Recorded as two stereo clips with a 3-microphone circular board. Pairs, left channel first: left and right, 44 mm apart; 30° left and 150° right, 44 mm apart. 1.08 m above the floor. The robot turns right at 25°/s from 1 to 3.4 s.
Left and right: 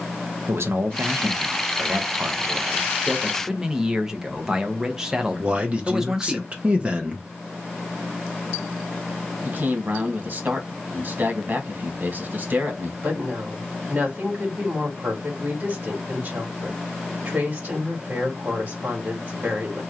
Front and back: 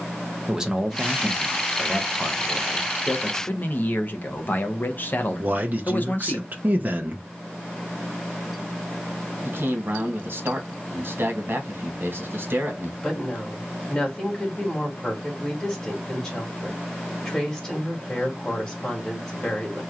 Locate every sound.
0.5 s a man speaking: 75° right, 0.8 m; by 6.4 s 15° right, 0.8 m
5.4 s a man speaking: 130° right, 0.7 m
9.4 s a man speaking: 130° right, 1.5 m
13.0 s a woman speaking: 40° right, 1.6 m